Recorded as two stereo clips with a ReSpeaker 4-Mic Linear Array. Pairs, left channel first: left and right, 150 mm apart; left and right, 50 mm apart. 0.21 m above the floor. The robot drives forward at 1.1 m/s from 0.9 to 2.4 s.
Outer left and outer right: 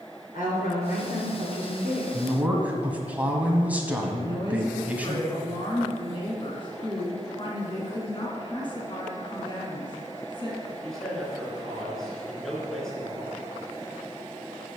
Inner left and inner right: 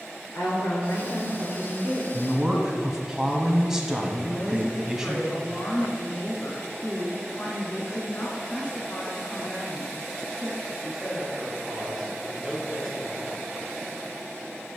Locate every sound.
0.3 s a woman speaking: 65° left (ahead or behind), 3 m; by 2.0 s 60° left (ahead or behind), 3.5 m
2.1 s a woman speaking: 10° right (ahead or behind), 1.1 m
4.2 s a woman speaking: 35° left (ahead or behind), 2.5 m
10.8 s a man speaking: centre (ahead or behind), 3 m